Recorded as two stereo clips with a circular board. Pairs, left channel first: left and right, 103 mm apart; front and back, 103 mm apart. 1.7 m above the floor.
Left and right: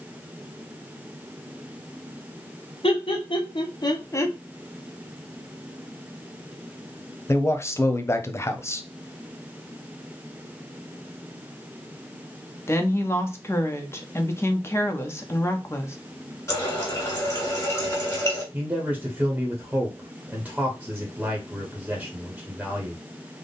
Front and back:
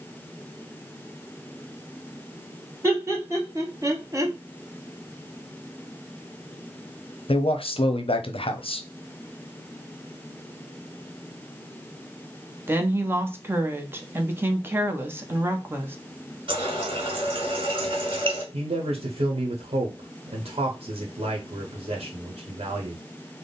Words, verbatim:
They walk slowly back to the house. Then he lost courage and became careless and reckless. He endeavors to fill me with hope and talks as if life were a possession which he valued.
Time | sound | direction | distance
2.8 | laughter | 115° left | 1.6 m
7.3 | a man speaking | 25° left | 0.6 m
12.7 | a woman speaking | 130° left | 0.7 m
16.5 | a running tap | 150° left | 2.0 m
18.5 | a man speaking | 170° right | 0.9 m